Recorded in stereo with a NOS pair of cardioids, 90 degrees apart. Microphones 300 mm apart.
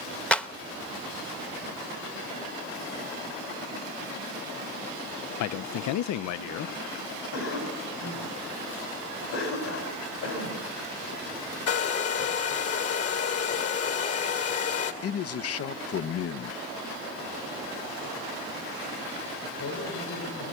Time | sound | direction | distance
0.3 | a clap | 5° left | 0.9 m
5.4 | a man speaking | 70° left | 0.5 m
7.3 | a cough | 65° left | 4.5 m
11.7 | a hair dryer | 55° left | 2.0 m
15.0 | a man speaking | 55° left | 0.6 m
19.4 | a man speaking | 60° left | 4.5 m